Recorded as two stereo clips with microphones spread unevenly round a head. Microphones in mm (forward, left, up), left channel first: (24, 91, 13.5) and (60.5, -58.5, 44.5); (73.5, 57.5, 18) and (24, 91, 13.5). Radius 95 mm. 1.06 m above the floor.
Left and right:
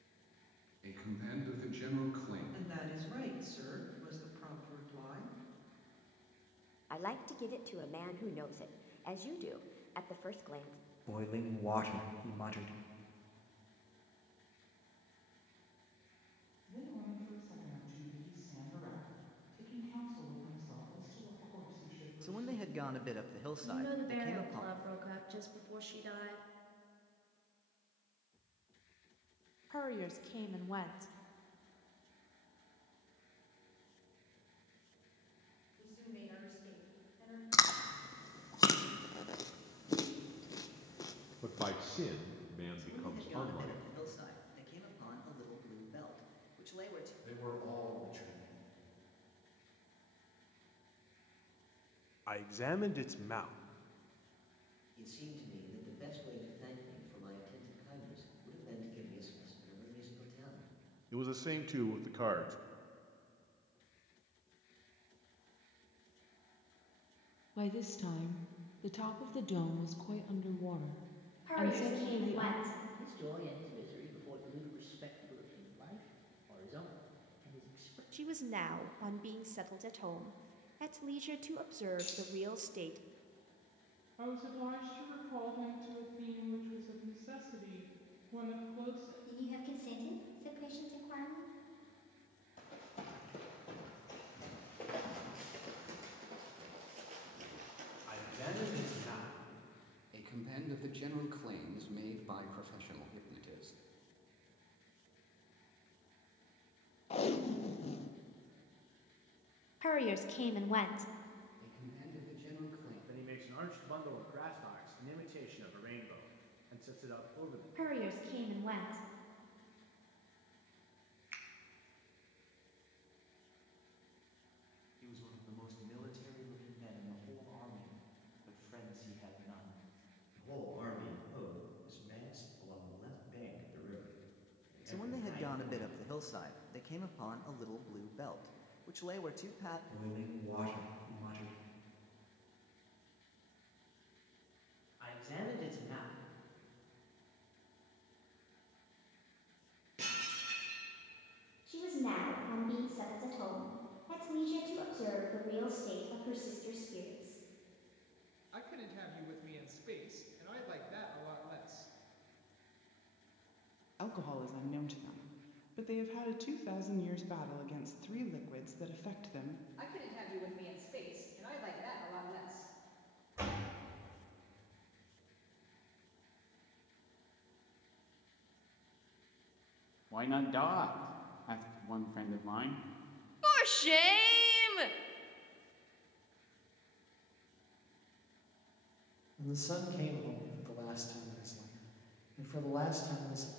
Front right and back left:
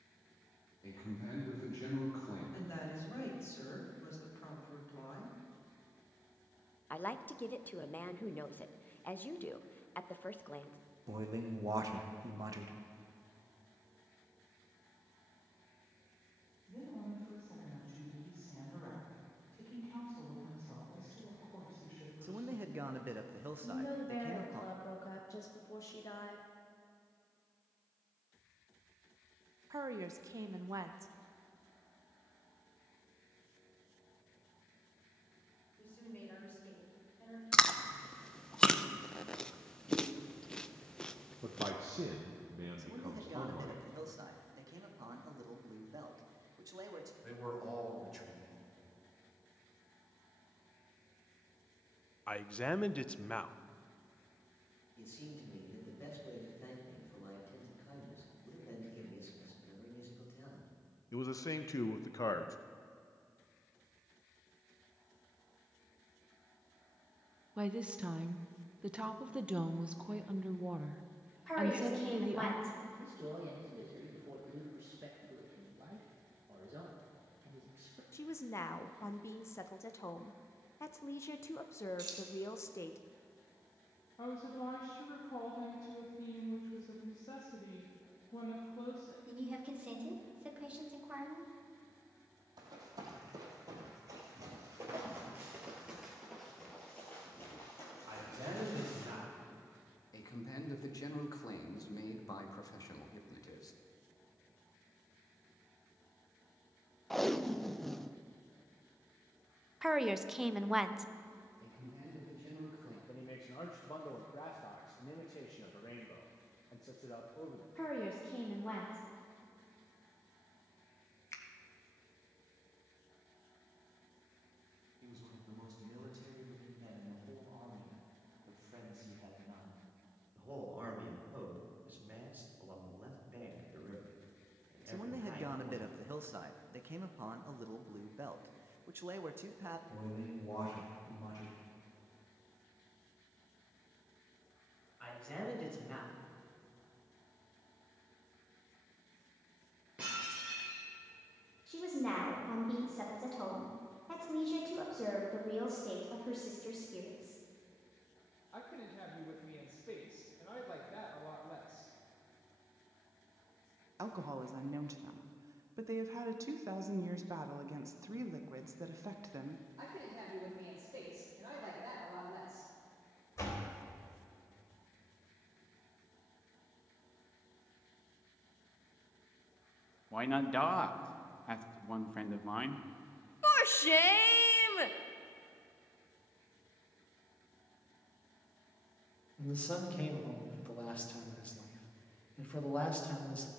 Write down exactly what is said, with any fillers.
A command of the general claim. And that is right, sir, was the prompt reply. I like to give it to a man who knows it, as you do, at the first glance. Boiling water, he muttered. Then on for a second or two did he stand around, taking counsel with himself as to what course he should pursue. So when they had gone a bit up the hillside, you know the they came upon... club broke up just before she died? Couriers came and went. He soon made her escape, and her... But by sin, man so becomes when they had gone unlike... a bit up the hillside, they came upon a little blue belt, which lay where... T they were all retreating. I examined its mouth. It seemed to me that the best way to thank me for my attentive kindness would have been to give me a specimen of her musical talent. It was the same, too, with the cards. By this time, the top of the dome was quite under water, and suddenly the un- This joy and his misery before the new perspective of human life are his own, and his expression. She was now, on being settled at home, at leisure to observe the real state. I was obliged to recall him to a theme which was of necessity, one of close... Then you have consented? Said Patience inquiringly. I examined its mouth. A compend of the general claims made by professional hypnotists. Couriers came and went. A compend of the general claims. Then he makes an arched bundle of grass stalks in imitation of a rainbow, and sets it up over them. Couriers came and went. He was one of the most military-looking men in the whole army, but friends he had none. The whole army imposed was massed along the left bank of the river. So when they had gone a bit up the hillside, they came upon a little blue belt, which lay where two paths... Boiling water, he muttered. I examined its mouth. She was now, on being settled at home, at leisure to observe the real state of her sister's spirits. I couldn't have you with me in space, and I'd like that a lot less. Alcohol is unknown to them, but they have had a two thousand years battle against three liquids that affect them. I couldn't have you with me in space, and I'd like that a lot less. Why not dog? Asked one friend of mine. For shame! And the son came home for the last time in his life, and for the last time in his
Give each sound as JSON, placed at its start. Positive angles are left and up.
{"t": 0.8, "sound": "a man speaking", "azimuth_deg": -95, "distance_m": 1.8}
{"t": 2.5, "sound": "a woman speaking", "azimuth_deg": 5, "distance_m": 3.5}
{"t": 6.9, "sound": "a woman speaking", "azimuth_deg": 30, "distance_m": 0.8}
{"t": 11.1, "sound": "a man speaking", "azimuth_deg": 175, "distance_m": 0.8}
{"t": 16.7, "sound": "a woman speaking", "azimuth_deg": 30, "distance_m": 4.0}
{"t": 22.2, "sound": "a man speaking", "azimuth_deg": -170, "distance_m": 0.6}
{"t": 23.6, "sound": "a woman speaking", "azimuth_deg": -70, "distance_m": 1.1}
{"t": 29.7, "sound": "a woman speaking", "azimuth_deg": 160, "distance_m": 0.5}
{"t": 35.8, "sound": "a woman speaking", "azimuth_deg": 25, "distance_m": 4.5}
{"t": 37.5, "sound": "chewing", "azimuth_deg": 45, "distance_m": 0.6}
{"t": 41.4, "sound": "a man speaking", "azimuth_deg": -170, "distance_m": 0.6}
{"t": 42.8, "sound": "a man speaking", "azimuth_deg": 130, "distance_m": 1.5}
{"t": 47.2, "sound": "a man speaking", "azimuth_deg": 55, "distance_m": 4.0}
{"t": 52.3, "sound": "a man speaking", "azimuth_deg": 40, "distance_m": 0.5}
{"t": 55.0, "sound": "a man speaking", "azimuth_deg": 15, "distance_m": 4.5}
{"t": 61.1, "sound": "a man speaking", "azimuth_deg": -5, "distance_m": 0.6}
{"t": 67.6, "sound": "a woman speaking", "azimuth_deg": 80, "distance_m": 0.6}
{"t": 71.5, "sound": "a woman speaking", "azimuth_deg": 45, "distance_m": 4.5}
{"t": 73.0, "sound": "a man speaking", "azimuth_deg": -160, "distance_m": 1.2}
{"t": 78.1, "sound": "a woman speaking", "azimuth_deg": -45, "distance_m": 0.5}
{"t": 82.0, "sound": "keys jangling", "azimuth_deg": 165, "distance_m": 1.0}
{"t": 84.2, "sound": "a woman speaking", "azimuth_deg": -35, "distance_m": 1.5}
{"t": 89.3, "sound": "a woman speaking", "azimuth_deg": 80, "distance_m": 2.5}
{"t": 92.6, "sound": "running footsteps", "azimuth_deg": 165, "distance_m": 2.5}
{"t": 98.1, "sound": "a man speaking", "azimuth_deg": -175, "distance_m": 3.0}
{"t": 100.1, "sound": "a man speaking", "azimuth_deg": -15, "distance_m": 1.2}
{"t": 107.1, "sound": "tape being pulled", "azimuth_deg": 50, "distance_m": 0.5}
{"t": 109.8, "sound": "a woman speaking", "azimuth_deg": 65, "distance_m": 0.8}
{"t": 111.6, "sound": "a man speaking", "azimuth_deg": -145, "distance_m": 3.0}
{"t": 113.1, "sound": "a man speaking", "azimuth_deg": -90, "distance_m": 0.7}
{"t": 117.8, "sound": "a woman speaking", "azimuth_deg": -105, "distance_m": 0.7}
{"t": 121.3, "sound": "a finger snap", "azimuth_deg": 5, "distance_m": 1.3}
{"t": 125.0, "sound": "a man speaking", "azimuth_deg": -170, "distance_m": 2.0}
{"t": 130.3, "sound": "a man speaking", "azimuth_deg": 85, "distance_m": 3.0}
{"t": 134.9, "sound": "a man speaking", "azimuth_deg": 150, "distance_m": 0.6}
{"t": 139.9, "sound": "a man speaking", "azimuth_deg": -90, "distance_m": 3.5}
{"t": 145.0, "sound": "a man speaking", "azimuth_deg": 40, "distance_m": 4.5}
{"t": 150.0, "sound": "dishes clattering", "azimuth_deg": -130, "distance_m": 2.0}
{"t": 151.7, "sound": "a woman speaking", "azimuth_deg": 50, "distance_m": 1.7}
{"t": 158.5, "sound": "a woman speaking", "azimuth_deg": -110, "distance_m": 1.3}
{"t": 164.0, "sound": "a woman speaking", "azimuth_deg": 140, "distance_m": 0.8}
{"t": 169.8, "sound": "a woman speaking", "azimuth_deg": -160, "distance_m": 2.5}
{"t": 173.4, "sound": "a door slam", "azimuth_deg": 0, "distance_m": 4.0}
{"t": 180.1, "sound": "a man speaking", "azimuth_deg": 40, "distance_m": 0.9}
{"t": 183.4, "sound": "a shout", "azimuth_deg": 20, "distance_m": 0.6}
{"t": 189.4, "sound": "a man speaking", "azimuth_deg": 35, "distance_m": 2.0}